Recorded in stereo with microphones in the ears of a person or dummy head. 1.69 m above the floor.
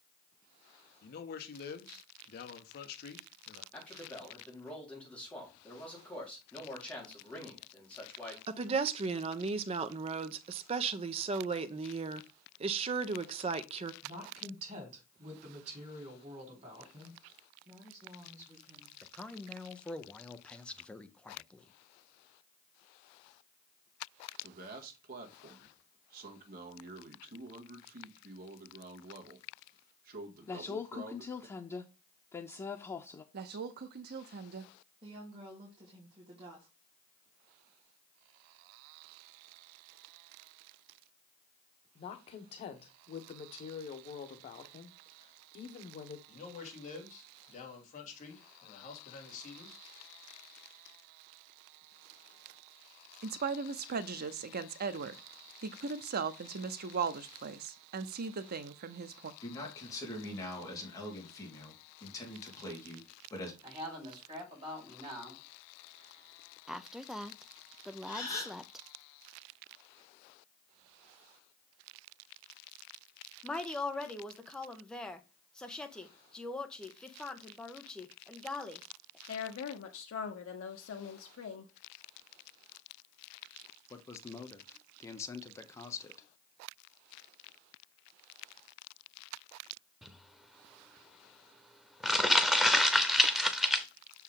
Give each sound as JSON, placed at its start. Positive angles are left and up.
{"t": 1.0, "sound": "a man speaking", "side_deg": 55, "distance_m": 1.3}
{"t": 3.7, "sound": "a man speaking", "side_deg": 10, "distance_m": 4.0}
{"t": 8.5, "sound": "a woman speaking", "side_deg": -35, "distance_m": 0.6}
{"t": 14.0, "sound": "a woman speaking", "side_deg": -40, "distance_m": 3.5}
{"t": 17.6, "sound": "a woman speaking", "side_deg": -20, "distance_m": 3.0}
{"t": 19.0, "sound": "a man speaking", "side_deg": 5, "distance_m": 0.8}
{"t": 24.4, "sound": "a man speaking", "side_deg": -55, "distance_m": 1.6}
{"t": 30.5, "sound": "a woman speaking", "side_deg": 20, "distance_m": 0.5}
{"t": 33.3, "sound": "a woman speaking", "side_deg": -55, "distance_m": 0.5}
{"t": 35.0, "sound": "a woman speaking", "side_deg": -30, "distance_m": 2.0}
{"t": 42.0, "sound": "a woman speaking", "side_deg": 35, "distance_m": 0.7}
{"t": 46.3, "sound": "a man speaking", "side_deg": 45, "distance_m": 2.5}
{"t": 53.2, "sound": "a woman speaking", "side_deg": -50, "distance_m": 0.6}
{"t": 59.4, "sound": "a man speaking", "side_deg": 20, "distance_m": 3.0}
{"t": 63.6, "sound": "a man speaking", "side_deg": -30, "distance_m": 4.5}
{"t": 66.7, "sound": "a woman speaking", "side_deg": 0, "distance_m": 0.5}
{"t": 68.1, "sound": "a gasp", "side_deg": 15, "distance_m": 3.5}
{"t": 73.4, "sound": "a woman speaking", "side_deg": 5, "distance_m": 1.0}
{"t": 79.3, "sound": "a woman speaking", "side_deg": 80, "distance_m": 0.9}
{"t": 83.9, "sound": "a man speaking", "side_deg": 15, "distance_m": 0.8}
{"t": 90.0, "sound": "crumpling", "side_deg": 0, "distance_m": 0.6}